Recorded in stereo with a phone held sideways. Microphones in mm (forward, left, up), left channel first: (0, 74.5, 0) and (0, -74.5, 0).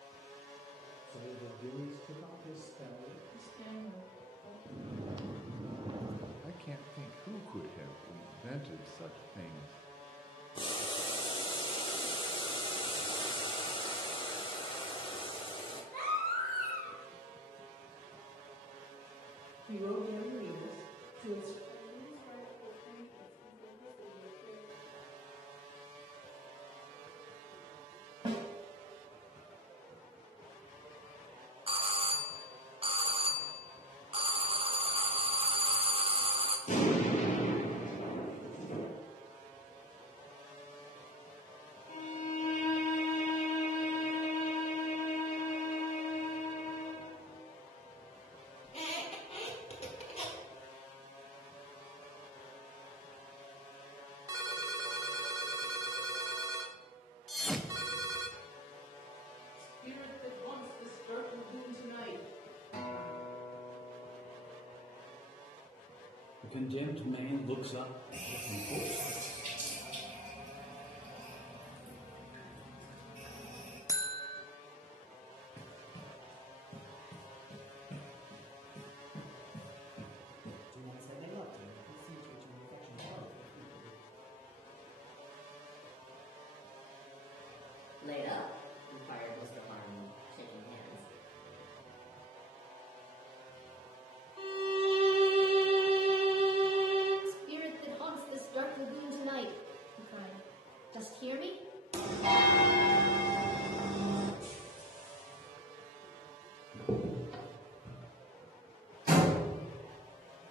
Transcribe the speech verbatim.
So the Viewers took off his spell. I can't think who could have invented such things. He wrote down the leaders to his The condemned man looks up and hopes. Laid up, inquired Mister Harmon, shaking hands. Spirit that haunts this dark lagoon tonight, he cried. Dost hear me?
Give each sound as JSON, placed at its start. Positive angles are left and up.
{"t": 1.1, "sound": "a man speaking", "side_deg": 50, "distance_m": 0.7}
{"t": 3.3, "sound": "a woman speaking", "side_deg": 30, "distance_m": 2.5}
{"t": 4.7, "sound": "snoring", "side_deg": -30, "distance_m": 0.5}
{"t": 6.4, "sound": "a man speaking", "side_deg": 0, "distance_m": 0.6}
{"t": 10.6, "sound": "boiling", "side_deg": 35, "distance_m": 0.9}
{"t": 15.9, "sound": "a baby crying", "side_deg": -75, "distance_m": 2.5}
{"t": 19.7, "sound": "a woman speaking", "side_deg": -65, "distance_m": 1.8}
{"t": 21.7, "sound": "a woman speaking", "side_deg": 40, "distance_m": 3.0}
{"t": 28.2, "sound": "a snare drum", "side_deg": -35, "distance_m": 1.8}
{"t": 31.7, "sound": "a doorbell", "side_deg": -40, "distance_m": 0.7}
{"t": 36.7, "sound": "an explosion", "side_deg": 60, "distance_m": 1.1}
{"t": 41.9, "sound": "a violin", "side_deg": 55, "distance_m": 1.1}
{"t": 48.6, "sound": "a squeak", "side_deg": 45, "distance_m": 1.3}
{"t": 54.3, "sound": "a ringtone", "side_deg": -25, "distance_m": 0.9}
{"t": 57.3, "sound": "a thud", "side_deg": 0, "distance_m": 0.6}
{"t": 59.6, "sound": "a woman speaking", "side_deg": 70, "distance_m": 3.0}
{"t": 62.7, "sound": "a guitar", "side_deg": 85, "distance_m": 2.0}
{"t": 66.4, "sound": "a man speaking", "side_deg": 40, "distance_m": 1.0}
{"t": 68.1, "sound": "a running tap", "side_deg": -55, "distance_m": 3.0}
{"t": 73.9, "sound": "a buzzer", "side_deg": 20, "distance_m": 0.5}
{"t": 75.6, "sound": "running footsteps", "side_deg": 20, "distance_m": 1.0}
{"t": 80.7, "sound": "a man speaking", "side_deg": -40, "distance_m": 1.1}
{"t": 82.9, "sound": "a microwave", "side_deg": 85, "distance_m": 3.0}
{"t": 88.0, "sound": "a woman speaking", "side_deg": 75, "distance_m": 1.8}
{"t": 94.4, "sound": "a violin", "side_deg": -35, "distance_m": 0.9}
{"t": 97.3, "sound": "a woman speaking", "side_deg": -40, "distance_m": 0.9}
{"t": 101.9, "sound": "a bell", "side_deg": -45, "distance_m": 1.4}
{"t": 104.4, "sound": "frying", "side_deg": 60, "distance_m": 3.0}
{"t": 106.7, "sound": "a crack", "side_deg": -5, "distance_m": 1.3}
{"t": 109.1, "sound": "a door slam", "side_deg": -85, "distance_m": 2.0}